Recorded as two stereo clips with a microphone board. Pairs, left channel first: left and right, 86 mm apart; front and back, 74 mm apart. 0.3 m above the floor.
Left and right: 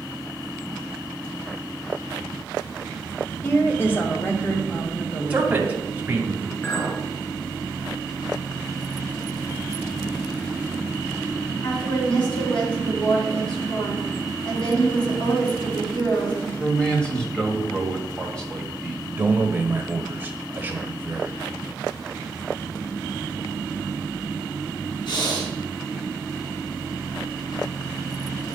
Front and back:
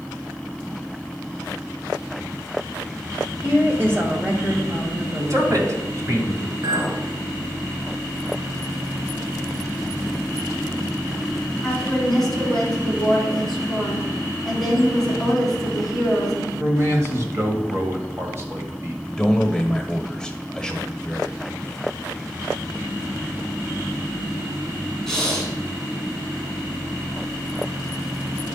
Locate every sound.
3.4 s a woman speaking: 135° left, 1.7 m
5.3 s a man speaking: 160° right, 2 m
6.6 s a clink: 150° left, 2.5 m
11.6 s a woman speaking: 85° left, 3.5 m
16.6 s a man speaking: 165° left, 1.5 m
19.1 s a man speaking: 65° right, 0.9 m
25.1 s breathing: 80° left, 2.5 m